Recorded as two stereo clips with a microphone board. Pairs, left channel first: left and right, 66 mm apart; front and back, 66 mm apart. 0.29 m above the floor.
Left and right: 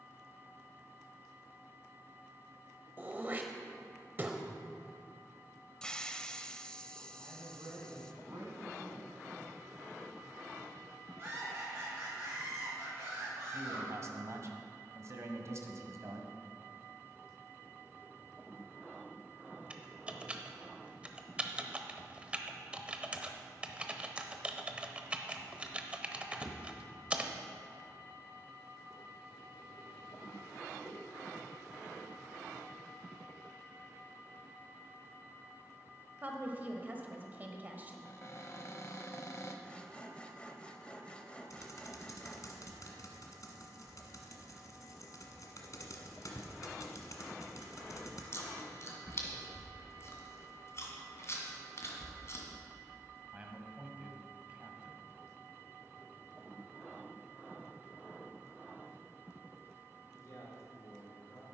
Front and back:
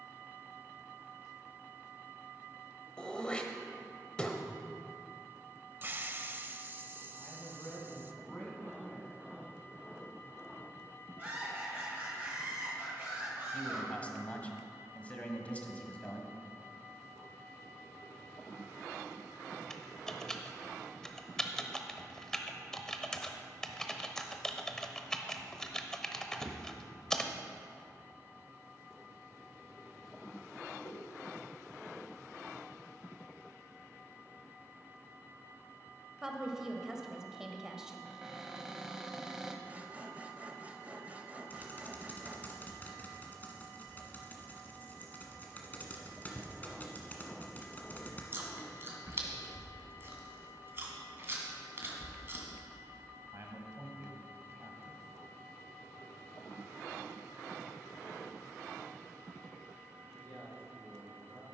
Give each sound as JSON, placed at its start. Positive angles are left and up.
{"t": 3.0, "sound": "throat clearing", "azimuth_deg": -65, "distance_m": 1.1}
{"t": 5.8, "sound": "a hiss", "azimuth_deg": 160, "distance_m": 0.6}
{"t": 7.1, "sound": "a man speaking", "azimuth_deg": -65, "distance_m": 3.0}
{"t": 11.2, "sound": "laughter", "azimuth_deg": -130, "distance_m": 2.5}
{"t": 13.5, "sound": "a man speaking", "azimuth_deg": -65, "distance_m": 1.5}
{"t": 19.7, "sound": "typing on a keyboard", "azimuth_deg": -65, "distance_m": 0.9}
{"t": 26.4, "sound": "a thud", "azimuth_deg": 105, "distance_m": 1.9}
{"t": 30.8, "sound": "a whoosh", "azimuth_deg": 30, "distance_m": 4.5}
{"t": 36.2, "sound": "a woman speaking", "azimuth_deg": -110, "distance_m": 1.3}
{"t": 38.0, "sound": "a cupboard door", "azimuth_deg": 100, "distance_m": 1.0}
{"t": 39.6, "sound": "sawing", "azimuth_deg": 145, "distance_m": 0.9}
{"t": 41.5, "sound": "typing on a keyboard", "azimuth_deg": 60, "distance_m": 1.5}
{"t": 48.3, "sound": "chewing", "azimuth_deg": 130, "distance_m": 1.7}
{"t": 53.3, "sound": "a man speaking", "azimuth_deg": -155, "distance_m": 1.7}
{"t": 60.1, "sound": "a man speaking", "azimuth_deg": 50, "distance_m": 3.5}